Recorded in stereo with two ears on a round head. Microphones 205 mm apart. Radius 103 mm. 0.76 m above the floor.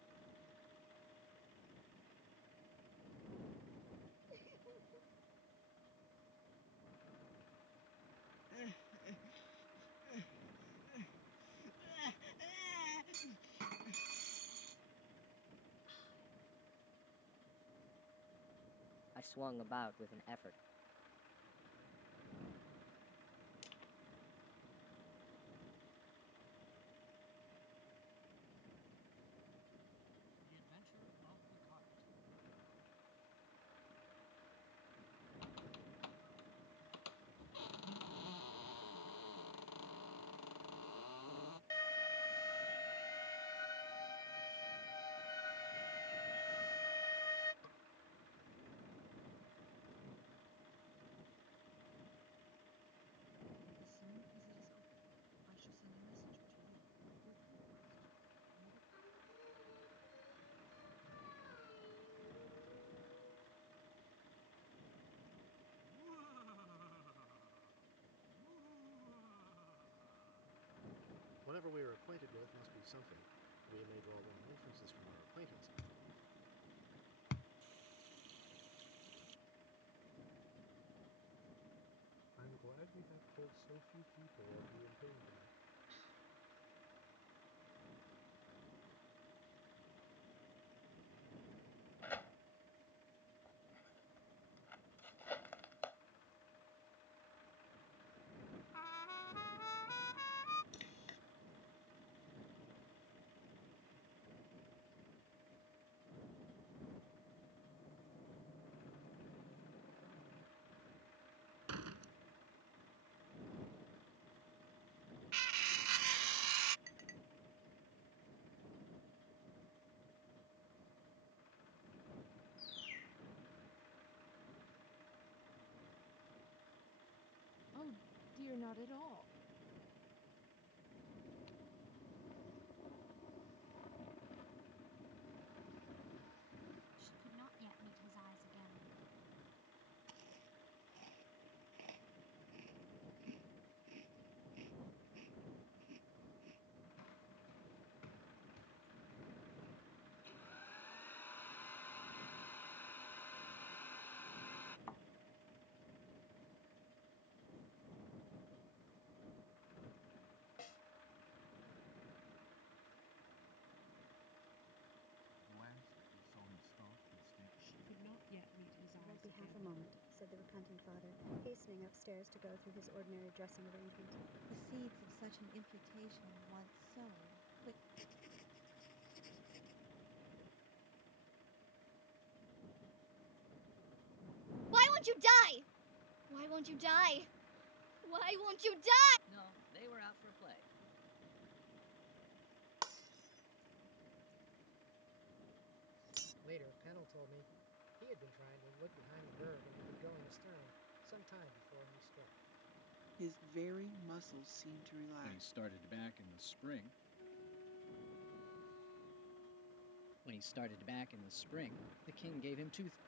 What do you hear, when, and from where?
4.3 s a giggle: 15° right (ahead or behind)
8.5 s crying: 55° left (ahead or behind)
13.1 s a clunk: 45° right (ahead or behind)
15.9 s whispering: 35° left (ahead or behind)
19.1 s a man speaking: 10° left (ahead or behind)
23.6 s crushing: 30° left (ahead or behind)
30.4 s a man speaking: 80° left
35.4 s a squeak: 80° left
41.7 s an alarm: 15° left (ahead or behind)
47.6 s a snare drum: 90° left
53.8 s a woman speaking: 75° right (ahead or behind)
58.9 s singing: 50° left (ahead or behind)
65.8 s laughter: 60° right (ahead or behind)
71.5 s a man speaking: 70° right (ahead or behind)
75.8 s a thud: 50° left (ahead or behind)
77.6 s a running tap: 65° right (ahead or behind)
82.4 s a man speaking: 75° left (ahead or behind)
85.9 s whispering: 30° right (ahead or behind)
92.0 s tearing paper: 10° left (ahead or behind)
98.7 s a trumpet: 15° left (ahead or behind)
100.7 s dripping: 30° left (ahead or behind)
107.7 s breathing: 25° left (ahead or behind)
111.7 s a door slam: 70° right (ahead or behind)
115.3 s cutlery clinking: 85° right
116.9 s a clink: 15° right (ahead or behind)
122.6 s a bird: 55° left (ahead or behind)
127.7 s a woman speaking: 20° left (ahead or behind)
130.9 s snoring: 30° left (ahead or behind)
137.0 s a woman speaking: 75° right (ahead or behind)
140.1 s chewing: 80° right
147.0 s footsteps: 80° left; by 149.8 s 70° left (ahead or behind)
150.2 s a hair dryer: 10° left (ahead or behind)
154.9 s a thud: 10° left (ahead or behind)
160.6 s a snare drum: 40° left (ahead or behind)
165.4 s a man speaking: 65° left (ahead or behind)
167.6 s a woman speaking: 85° left
169.0 s a woman speaking: 10° right (ahead or behind)
174.5 s a woman speaking: 35° right (ahead or behind)
178.0 s writing: 35° left (ahead or behind)
184.7 s a shout: 30° right (ahead or behind)
189.3 s a man speaking: 40° left (ahead or behind)
192.8 s breaking glass: 20° right (ahead or behind)
196.4 s a man speaking: 55° right (ahead or behind)
203.2 s a woman speaking: 55° right (ahead or behind)
205.2 s a man speaking: 50° left (ahead or behind)
207.2 s a flute: 70° left (ahead or behind)
210.2 s a man speaking: 35° left (ahead or behind)